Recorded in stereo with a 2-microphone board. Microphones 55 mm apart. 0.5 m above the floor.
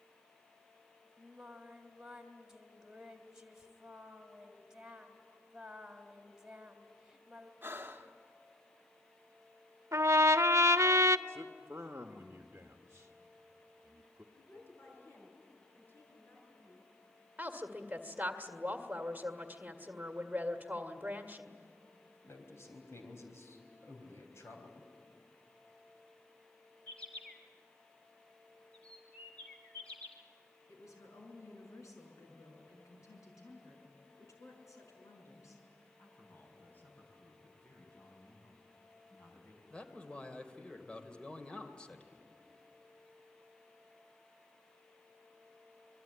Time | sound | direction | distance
1.2 | singing | 10° right (ahead or behind) | 2 m
7.6 | breathing | 35° right (ahead or behind) | 1.2 m
9.9 | a trumpet | 60° right (ahead or behind) | 0.7 m
11.3 | a man speaking | 35° right (ahead or behind) | 1.1 m
14.3 | a woman speaking | 45° left (ahead or behind) | 7.5 m
17.4 | a woman speaking | 30° right (ahead or behind) | 1.8 m
22.2 | a man speaking | 55° left (ahead or behind) | 3.5 m
26.9 | a bird | 20° left (ahead or behind) | 2.5 m
30.7 | a woman speaking | 70° left (ahead or behind) | 6 m
36.0 | a man speaking | 35° left (ahead or behind) | 5.5 m
39.7 | a man speaking | 20° left (ahead or behind) | 2 m